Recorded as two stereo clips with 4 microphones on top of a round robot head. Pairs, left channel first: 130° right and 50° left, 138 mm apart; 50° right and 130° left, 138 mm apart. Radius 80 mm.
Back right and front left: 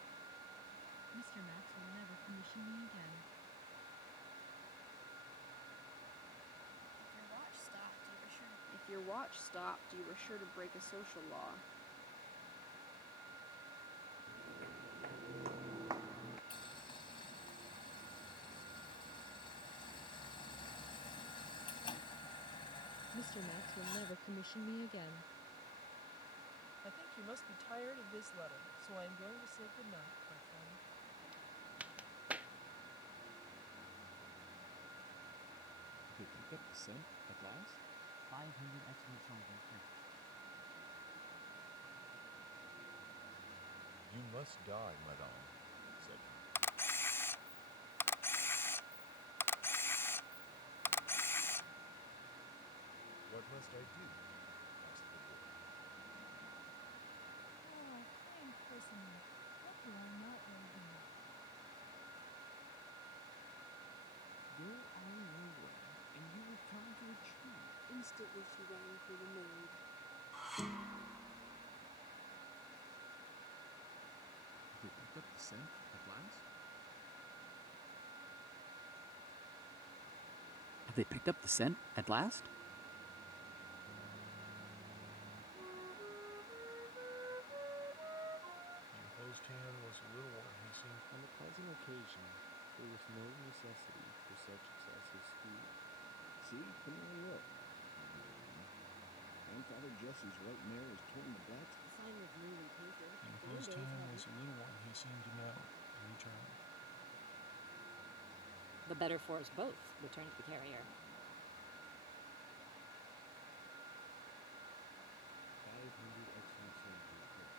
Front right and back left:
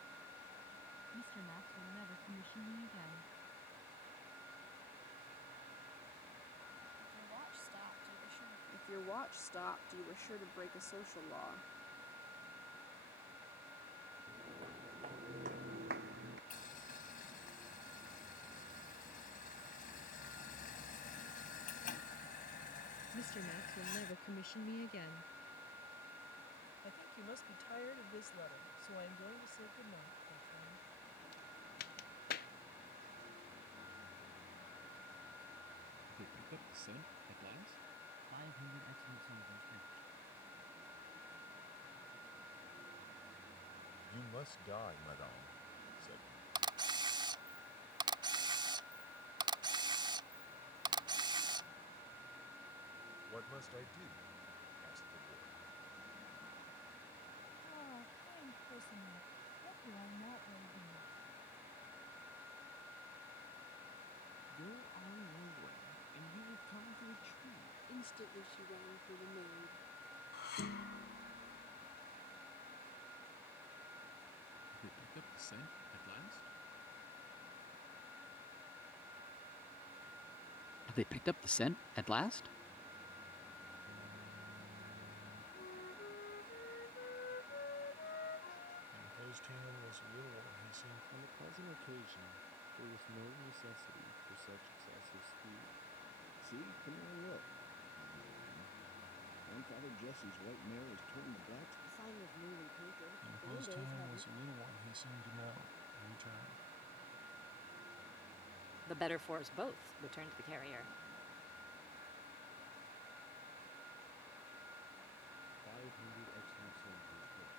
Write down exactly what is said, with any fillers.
Mister Knox will never commission me again. If your watch stopped, you were sure to... If your watch stopped, you were sure to break a social law. Mister Knox will never commission me again. I think you must be tired of this letter, so I am going to say good night, my friend. Did you pick up the cent at last? Five hundred excellent soldiers each. You must die, madame, said he. What must I do? Asked the boy. Oh, kind person, what do I not know you? Go on your way, and you will come to a tree. Instantly she ran for the maid. Did you pick up the scent at last? Have they picked up the scent at last? Town was little one hastened. On the present occasion, there was no necessity for such excessive speed. See, come on, look. Grandfather Jesse's white mare is totally black. The sign was newly painted. And Post Town was a little one he seemed to know in return. The better for us both, returned the carrier. Five hundred excellent soldiers.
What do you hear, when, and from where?
1.1 s a woman speaking: 30° left
7.0 s a woman speaking: 80° left
8.7 s a woman speaking: 65° right
14.3 s footsteps: 65° left; by 16.4 s 135° left
16.5 s boiling: 75° right
23.1 s a woman speaking: 70° right
26.8 s a woman speaking: 35° right
31.3 s a crack: 30° right
36.1 s a man speaking: 115° left
38.3 s a man speaking: 115° left
44.1 s a man speaking: straight ahead
46.5 s a camera shutter: 165° left
53.3 s a man speaking: 140° right
57.6 s a woman speaking: 110° right
64.5 s a man speaking: 95° right
67.9 s a woman speaking: 70° right
70.3 s dishes clattering: 40° right
74.7 s a man speaking: 20° right
80.9 s a man speaking: 15° left
83.9 s a microwave: 105° left
85.5 s a flute: 20° right
88.9 s a man speaking: 150° left
91.1 s a man speaking: 95° left
96.4 s a man speaking: 90° right
101.9 s a man speaking: 20° left
103.2 s a man speaking: 175° right
108.9 s a woman speaking: 45° left
115.7 s a man speaking: 110° right